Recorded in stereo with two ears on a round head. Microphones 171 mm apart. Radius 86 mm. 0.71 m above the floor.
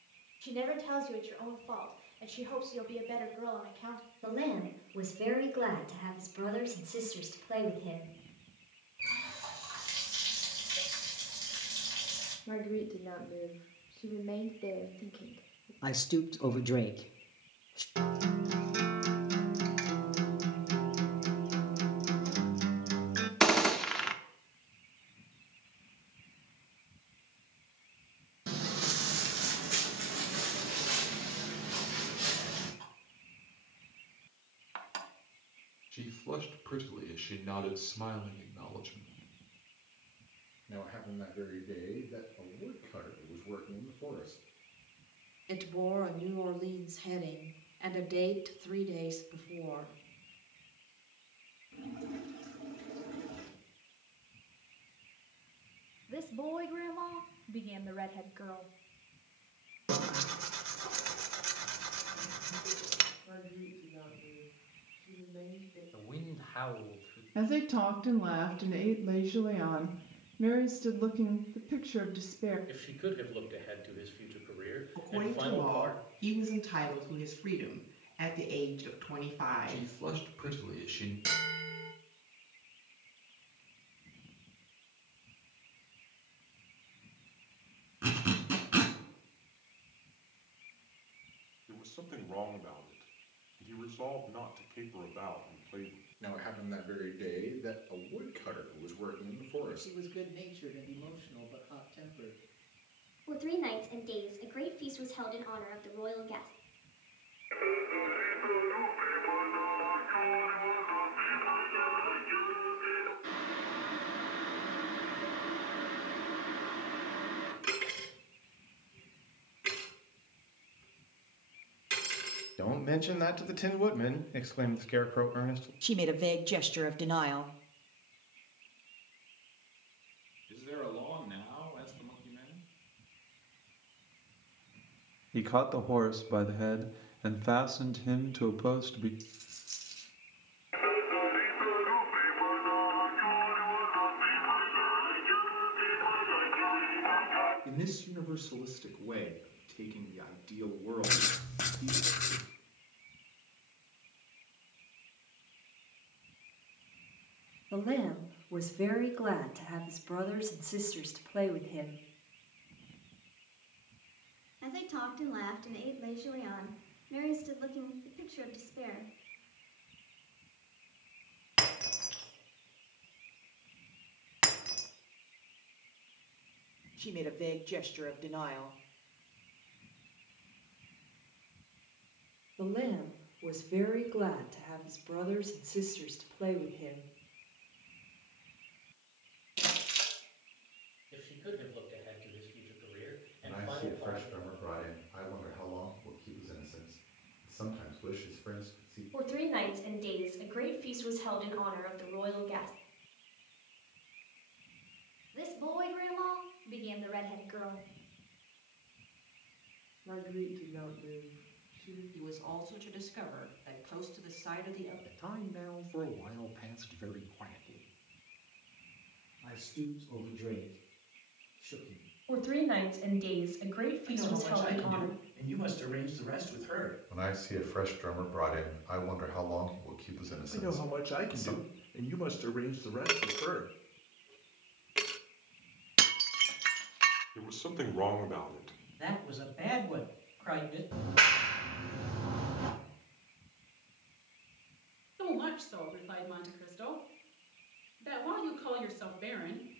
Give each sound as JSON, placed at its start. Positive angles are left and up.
{"t": 0.4, "sound": "a woman speaking", "side_deg": -35, "distance_m": 2.5}
{"t": 4.2, "sound": "a woman speaking", "side_deg": -50, "distance_m": 3.5}
{"t": 9.0, "sound": "a running tap", "side_deg": -20, "distance_m": 1.8}
{"t": 12.5, "sound": "a woman speaking", "side_deg": 25, "distance_m": 0.9}
{"t": 15.8, "sound": "a man speaking", "side_deg": 20, "distance_m": 0.6}
{"t": 17.9, "sound": "a guitar", "side_deg": -50, "distance_m": 0.7}
{"t": 23.4, "sound": "a gunshot", "side_deg": 0, "distance_m": 0.5}
{"t": 28.5, "sound": "footsteps", "side_deg": -55, "distance_m": 1.1}
{"t": 32.8, "sound": "cutlery clinking", "side_deg": -65, "distance_m": 1.1}
{"t": 35.9, "sound": "a man speaking", "side_deg": 10, "distance_m": 2.0}
{"t": 40.7, "sound": "a man speaking", "side_deg": 25, "distance_m": 3.0}
{"t": 45.5, "sound": "a woman speaking", "side_deg": -55, "distance_m": 1.5}
{"t": 51.7, "sound": "a splash", "side_deg": -70, "distance_m": 4.0}
{"t": 56.1, "sound": "a woman speaking", "side_deg": -10, "distance_m": 0.7}
{"t": 59.9, "sound": "tearing paper", "side_deg": -80, "distance_m": 0.9}
{"t": 63.2, "sound": "a woman speaking", "side_deg": -5, "distance_m": 4.5}
{"t": 65.9, "sound": "a man speaking", "side_deg": 20, "distance_m": 1.2}
{"t": 67.3, "sound": "a woman speaking", "side_deg": -50, "distance_m": 0.8}
{"t": 72.7, "sound": "a man speaking", "side_deg": -65, "distance_m": 2.5}
{"t": 75.0, "sound": "a woman speaking", "side_deg": -55, "distance_m": 4.5}
{"t": 79.7, "sound": "a man speaking", "side_deg": -10, "distance_m": 3.5}
{"t": 81.2, "sound": "a bell", "side_deg": -75, "distance_m": 3.0}
{"t": 88.0, "sound": "a zipper", "side_deg": -10, "distance_m": 1.4}
{"t": 91.7, "sound": "a man speaking", "side_deg": -15, "distance_m": 1.6}
{"t": 96.2, "sound": "a man speaking", "side_deg": -65, "distance_m": 2.5}
{"t": 99.8, "sound": "a man speaking", "side_deg": -30, "distance_m": 4.0}
{"t": 103.3, "sound": "a woman speaking", "side_deg": 25, "distance_m": 2.0}
{"t": 107.5, "sound": "singing", "side_deg": -60, "distance_m": 1.8}
{"t": 113.2, "sound": "boiling", "side_deg": -40, "distance_m": 3.0}
{"t": 117.6, "sound": "cutlery clinking", "side_deg": -75, "distance_m": 4.0}
{"t": 122.6, "sound": "a man speaking", "side_deg": 50, "distance_m": 0.7}
{"t": 125.8, "sound": "a man speaking", "side_deg": -30, "distance_m": 0.6}
{"t": 130.5, "sound": "a man speaking", "side_deg": -70, "distance_m": 3.0}
{"t": 135.3, "sound": "a man speaking", "side_deg": -20, "distance_m": 0.7}
{"t": 139.2, "sound": "a dropped coin", "side_deg": -20, "distance_m": 2.0}
{"t": 140.7, "sound": "singing", "side_deg": 20, "distance_m": 1.1}
{"t": 147.7, "sound": "a man speaking", "side_deg": -50, "distance_m": 1.7}
{"t": 151.0, "sound": "writing", "side_deg": 40, "distance_m": 0.5}
{"t": 157.7, "sound": "a woman speaking", "side_deg": -10, "distance_m": 1.3}
{"t": 164.6, "sound": "a woman speaking", "side_deg": -65, "distance_m": 2.0}
{"t": 171.6, "sound": "breaking glass", "side_deg": -5, "distance_m": 1.4}
{"t": 177.0, "sound": "a man speaking", "side_deg": -15, "distance_m": 1.2}
{"t": 182.6, "sound": "a woman speaking", "side_deg": -40, "distance_m": 1.5}
{"t": 189.6, "sound": "crumpling", "side_deg": -50, "distance_m": 1.7}
{"t": 191.1, "sound": "a man speaking", "side_deg": -25, "distance_m": 4.5}
{"t": 193.4, "sound": "a man speaking", "side_deg": 10, "distance_m": 2.5}
{"t": 199.1, "sound": "a woman speaking", "side_deg": -35, "distance_m": 4.0}
{"t": 205.3, "sound": "a woman speaking", "side_deg": -45, "distance_m": 2.0}
{"t": 210.1, "sound": "a woman speaking", "side_deg": -20, "distance_m": 1.8}
{"t": 212.1, "sound": "a woman speaking", "side_deg": -60, "distance_m": 2.5}
{"t": 215.1, "sound": "a man speaking", "side_deg": 5, "distance_m": 1.0}
{"t": 219.4, "sound": "a man speaking", "side_deg": -20, "distance_m": 4.0}
{"t": 222.3, "sound": "a woman speaking", "side_deg": -75, "distance_m": 4.5}
{"t": 224.1, "sound": "a man speaking", "side_deg": -40, "distance_m": 5.0}
{"t": 227.1, "sound": "a man speaking", "side_deg": 0, "distance_m": 3.0}
{"t": 230.5, "sound": "a man speaking", "side_deg": 15, "distance_m": 1.1}
{"t": 233.1, "sound": "cutlery clinking", "side_deg": 0, "distance_m": 0.7}
{"t": 236.0, "sound": "dishes clattering", "side_deg": -50, "distance_m": 0.5}
{"t": 237.3, "sound": "a man speaking", "side_deg": 0, "distance_m": 1.7}
{"t": 239.0, "sound": "a man speaking", "side_deg": -5, "distance_m": 4.0}
{"t": 240.9, "sound": "a clap", "side_deg": -30, "distance_m": 2.0}
{"t": 245.2, "sound": "a woman speaking", "side_deg": -55, "distance_m": 3.0}